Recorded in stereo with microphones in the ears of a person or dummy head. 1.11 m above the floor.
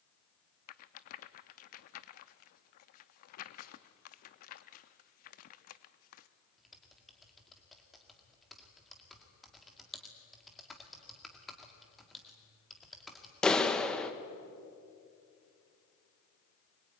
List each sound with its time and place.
0.7 s a rattle: 50° left (ahead or behind), 0.8 m
6.6 s typing on a keyboard: centre (ahead or behind), 2 m
13.4 s a clap: 5° left (ahead or behind), 1.0 m